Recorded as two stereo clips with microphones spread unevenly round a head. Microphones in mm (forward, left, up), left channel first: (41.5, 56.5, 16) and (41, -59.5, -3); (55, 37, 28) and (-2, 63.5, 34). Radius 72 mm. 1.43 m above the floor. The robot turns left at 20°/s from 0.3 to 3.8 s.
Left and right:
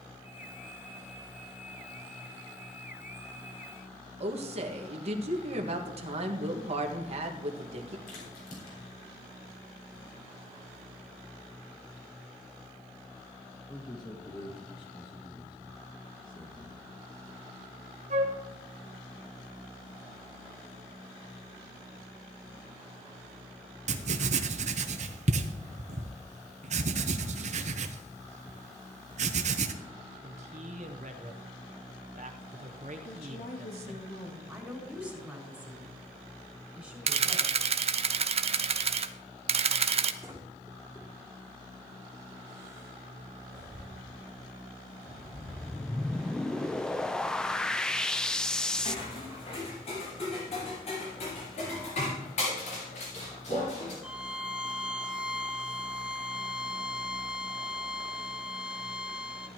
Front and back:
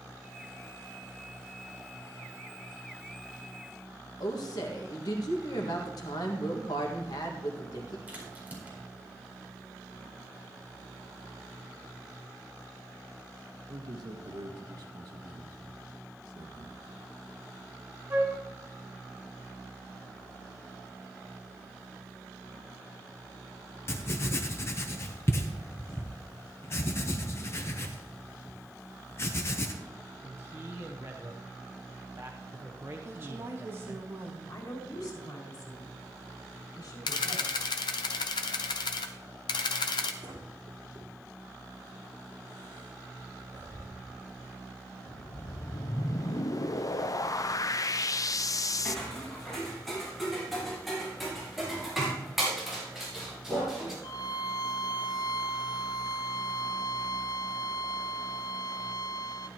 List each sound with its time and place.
4.2 s a woman speaking: 60° right, 1.6 m
8.1 s a crack: 90° left, 4.5 m
13.7 s a man speaking: 150° left, 1.7 m
18.1 s a flute: 130° right, 0.8 m
23.9 s writing: 80° right, 0.8 m
30.2 s a man speaking: 135° right, 0.7 m
33.0 s a woman speaking: 105° left, 2 m
34.5 s a woman speaking: 10° right, 4 m
37.1 s a camera shutter: 55° right, 0.7 m
40.2 s breathing: 165° right, 1.6 m
45.1 s a whoosh: 5° left, 0.6 m
48.9 s footsteps: 55° left, 5 m; by 53.9 s 75° left, 7.5 m
54.0 s a violin: 5° right, 0.9 m